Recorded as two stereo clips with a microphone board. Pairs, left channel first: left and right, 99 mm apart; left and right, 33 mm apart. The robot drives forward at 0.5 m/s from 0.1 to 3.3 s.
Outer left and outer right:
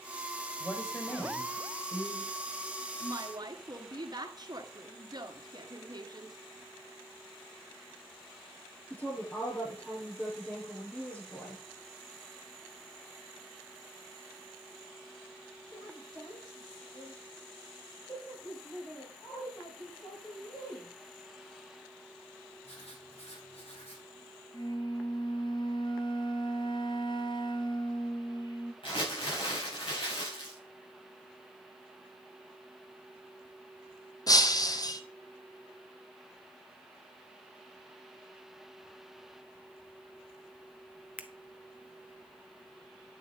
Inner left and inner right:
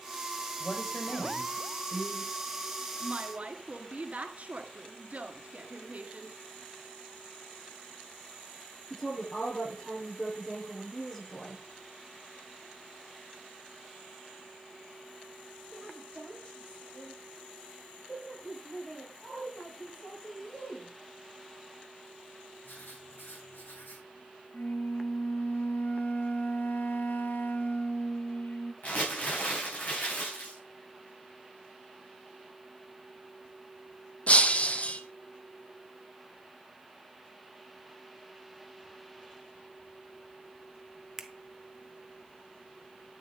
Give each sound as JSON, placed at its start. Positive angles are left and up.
{"t": 0.6, "sound": "a woman speaking", "side_deg": 30, "distance_m": 4.0}
{"t": 3.0, "sound": "a woman speaking", "side_deg": -40, "distance_m": 1.5}
{"t": 8.9, "sound": "a woman speaking", "side_deg": 15, "distance_m": 8.0}
{"t": 15.7, "sound": "a woman speaking", "side_deg": 45, "distance_m": 7.5}
{"t": 22.6, "sound": "writing", "side_deg": 85, "distance_m": 6.5}
{"t": 24.5, "sound": "a flute", "side_deg": 50, "distance_m": 1.2}
{"t": 28.8, "sound": "crumpling", "side_deg": 60, "distance_m": 7.5}
{"t": 34.3, "sound": "breaking glass", "side_deg": 40, "distance_m": 1.0}
{"t": 41.2, "sound": "a finger snap", "side_deg": -15, "distance_m": 0.9}